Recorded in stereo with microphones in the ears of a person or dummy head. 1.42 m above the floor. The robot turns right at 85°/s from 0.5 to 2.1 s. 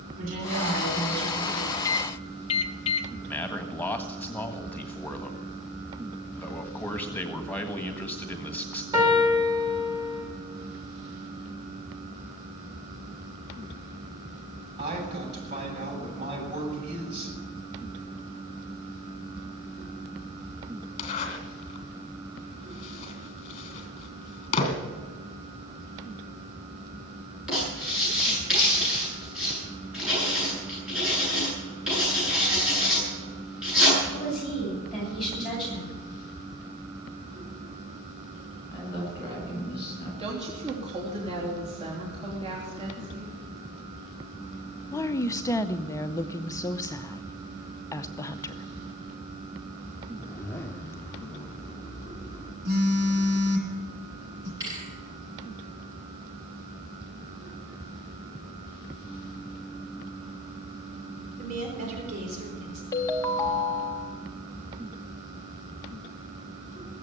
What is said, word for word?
Virginia and Nation. Matter had lost its novelty for them. Though, of course, they were vitally interested in the success. I've got to find out what my work is. Who is he that he should judge him? I love driving in the snow. Don't you feel cold in that old summer coat? Asked Betsy. Why are you standing there looking so sad? Asked the hunter. The man met her gaze.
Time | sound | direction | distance
0.2 | a woman speaking | 130° right | 10 m
1.9 | a microwave | 20° left (ahead or behind) | 0.8 m
3.2 | a man speaking | 10° left (ahead or behind) | 1.6 m
8.9 | a piano | 20° right (ahead or behind) | 4.5 m
14.8 | a man speaking | 35° right (ahead or behind) | 7 m
21.0 | a zipper | 40° left (ahead or behind) | 2.5 m
27.5 | writing | centre (ahead or behind) | 9.5 m
34.1 | a woman speaking | centre (ahead or behind) | 10 m
38.7 | a woman speaking | 25° left (ahead or behind) | 9.5 m
40.2 | a woman speaking | 40° right (ahead or behind) | 3.5 m
44.9 | a woman speaking | 15° left (ahead or behind) | 0.7 m
50.2 | a zipper | 10° left (ahead or behind) | 1.0 m
52.6 | a phone buzzing | 50° right (ahead or behind) | 2.5 m
54.6 | a thud | 15° right (ahead or behind) | 9 m
61.4 | a woman speaking | 45° right (ahead or behind) | 4 m
62.9 | a ringtone | 20° left (ahead or behind) | 1.2 m